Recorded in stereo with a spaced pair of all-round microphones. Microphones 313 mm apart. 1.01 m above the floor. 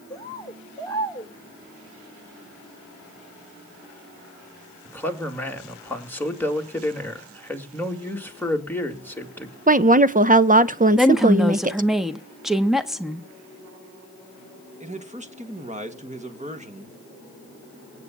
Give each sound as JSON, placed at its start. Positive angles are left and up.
{"t": 0.1, "sound": "a bird", "side_deg": 10, "distance_m": 1.6}
{"t": 4.8, "sound": "a man speaking", "side_deg": 5, "distance_m": 2.0}
{"t": 9.7, "sound": "a woman speaking", "side_deg": -25, "distance_m": 0.5}
{"t": 11.0, "sound": "a woman speaking", "side_deg": 0, "distance_m": 1.0}
{"t": 14.8, "sound": "a man speaking", "side_deg": -20, "distance_m": 1.5}